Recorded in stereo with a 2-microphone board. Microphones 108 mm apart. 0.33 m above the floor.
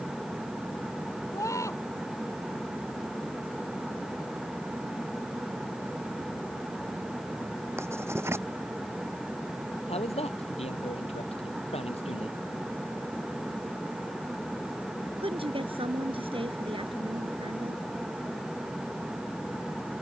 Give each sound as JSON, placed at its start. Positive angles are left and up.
{"t": 1.3, "sound": "a scream", "side_deg": 30}
{"t": 7.8, "sound": "writing", "side_deg": -25}
{"t": 9.9, "sound": "a man speaking", "side_deg": 75}
{"t": 15.2, "sound": "a woman speaking", "side_deg": -55}